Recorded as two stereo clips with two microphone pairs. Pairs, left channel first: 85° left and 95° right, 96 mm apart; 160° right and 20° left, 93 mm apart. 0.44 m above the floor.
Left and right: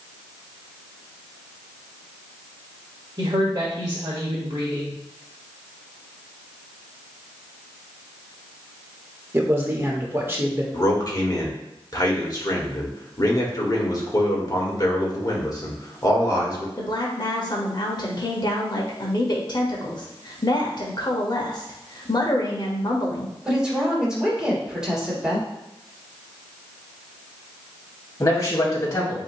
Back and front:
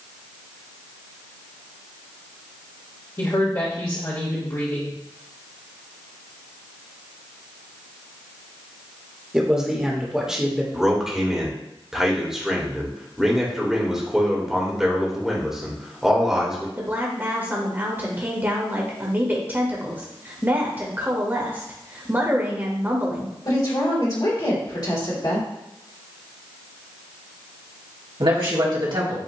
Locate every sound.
3.2 s a woman speaking: 125° right, 1.2 m
9.3 s a man speaking: 55° right, 1.1 m
10.7 s a man speaking: 100° left, 1.3 m
16.8 s a woman speaking: 80° left, 1.1 m
23.4 s a woman speaking: 175° right, 2.0 m
28.2 s a man speaking: 35° left, 2 m